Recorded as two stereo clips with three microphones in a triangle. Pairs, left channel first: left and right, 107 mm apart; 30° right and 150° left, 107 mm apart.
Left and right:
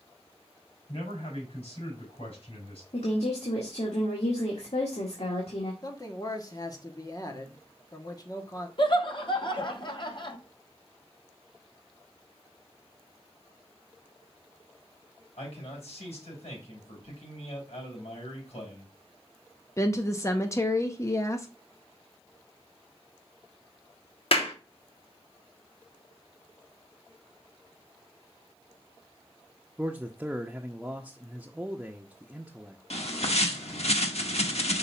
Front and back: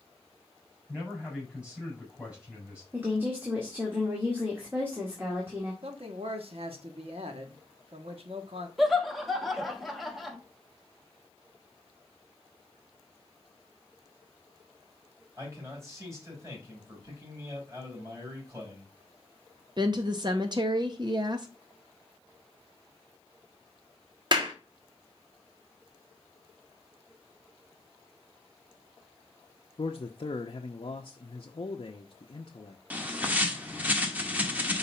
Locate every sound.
0.9 s a man speaking: 70° left, 4 m
2.9 s a woman speaking: 80° left, 1.6 m
5.8 s a man speaking: 140° left, 1.4 m
8.8 s laughter: 60° left, 1.3 m
15.4 s a man speaking: 90° left, 4.5 m
19.8 s a woman speaking: 135° left, 0.7 m
24.3 s a clap: 110° left, 1.2 m
29.8 s a man speaking: 15° right, 0.6 m
32.9 s a bird: 75° left, 1.1 m